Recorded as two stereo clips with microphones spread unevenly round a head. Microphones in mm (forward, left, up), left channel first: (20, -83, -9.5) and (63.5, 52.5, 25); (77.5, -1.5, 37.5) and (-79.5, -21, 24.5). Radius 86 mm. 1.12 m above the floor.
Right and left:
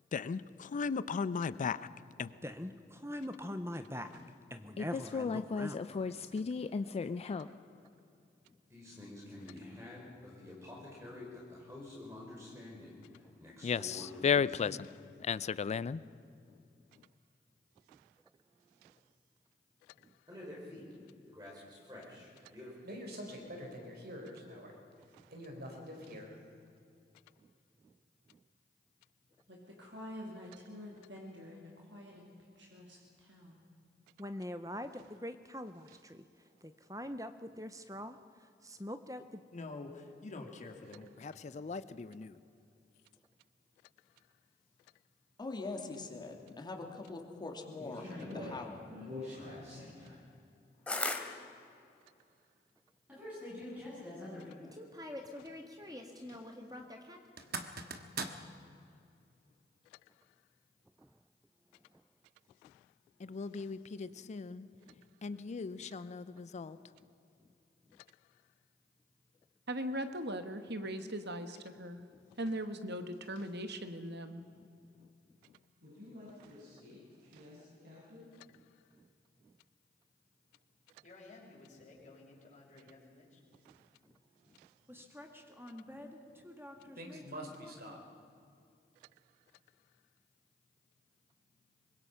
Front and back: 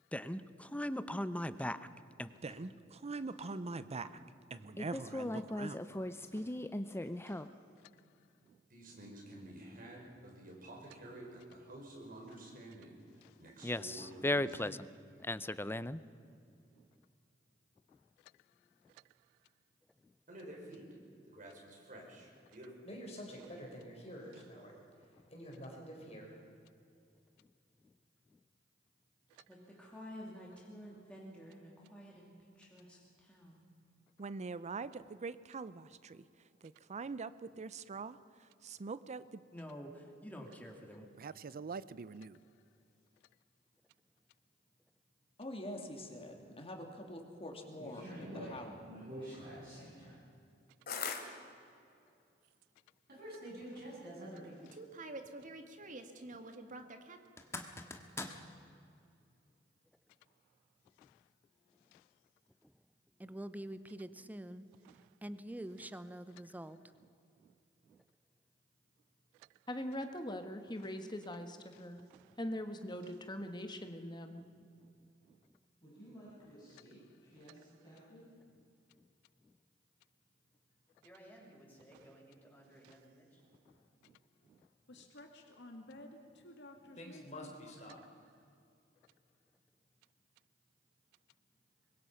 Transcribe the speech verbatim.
Then climb upon my back, and then climb upon my back, and whenever If this rule likewise affords speedy and certain help. These things can be had with the apothecary at the House of Understanding. Next yes, very pleasant, answered Alanin. Under their feet, the grass was fresh. You know your subject better than your hearers, however, and you have nothing to fear. Like the cry of an itinerant vendor in a quiet and picturesque town. When they arrived at the great calabash tree, they climbed up with their straw, smoked out the... No, you don't care for them. Perhaps he has a life to be renewed. Oh yes, he said. I have a couple of quarts more at the house. At first they do just as other people. The two pirates were very curious to know what had brought their captain. It will be repeated soon, and you shall know the result. Having read the letter, he raised his eyes to her, and there was no determination in them. Would you like to escape? She asked the captain. Here I am, you would say, going into Andre Definition. Was stretched on bed, two doctors... Things must be stopped.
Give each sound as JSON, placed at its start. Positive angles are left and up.
{"t": 0.1, "sound": "a woman speaking", "azimuth_deg": -75, "distance_m": 0.7}
{"t": 2.4, "sound": "a woman speaking", "azimuth_deg": 155, "distance_m": 0.8}
{"t": 4.8, "sound": "a woman speaking", "azimuth_deg": -70, "distance_m": 0.6}
{"t": 8.7, "sound": "a man speaking", "azimuth_deg": 150, "distance_m": 5.5}
{"t": 13.6, "sound": "a man speaking", "azimuth_deg": -70, "distance_m": 0.6}
{"t": 20.3, "sound": "a man speaking", "azimuth_deg": 145, "distance_m": 5.5}
{"t": 22.8, "sound": "a man speaking", "azimuth_deg": 60, "distance_m": 4.5}
{"t": 29.5, "sound": "a woman speaking", "azimuth_deg": 90, "distance_m": 2.5}
{"t": 34.2, "sound": "a woman speaking", "azimuth_deg": 150, "distance_m": 0.6}
{"t": 39.5, "sound": "a man speaking", "azimuth_deg": -75, "distance_m": 2.5}
{"t": 41.2, "sound": "a man speaking", "azimuth_deg": -150, "distance_m": 0.6}
{"t": 45.4, "sound": "a woman speaking", "azimuth_deg": -50, "distance_m": 3.0}
{"t": 47.8, "sound": "a man speaking", "azimuth_deg": 125, "distance_m": 10.0}
{"t": 50.9, "sound": "crushing", "azimuth_deg": -20, "distance_m": 2.0}
{"t": 53.1, "sound": "a woman speaking", "azimuth_deg": 155, "distance_m": 9.5}
{"t": 54.6, "sound": "a woman speaking", "azimuth_deg": 145, "distance_m": 1.8}
{"t": 57.4, "sound": "a zipper", "azimuth_deg": 80, "distance_m": 1.3}
{"t": 63.2, "sound": "a woman speaking", "azimuth_deg": -95, "distance_m": 0.8}
{"t": 69.7, "sound": "a woman speaking", "azimuth_deg": 75, "distance_m": 1.4}
{"t": 75.8, "sound": "a woman speaking", "azimuth_deg": 75, "distance_m": 6.5}
{"t": 81.0, "sound": "a man speaking", "azimuth_deg": -75, "distance_m": 6.5}
{"t": 84.9, "sound": "a woman speaking", "azimuth_deg": -5, "distance_m": 2.0}
{"t": 87.0, "sound": "a man speaking", "azimuth_deg": 60, "distance_m": 4.0}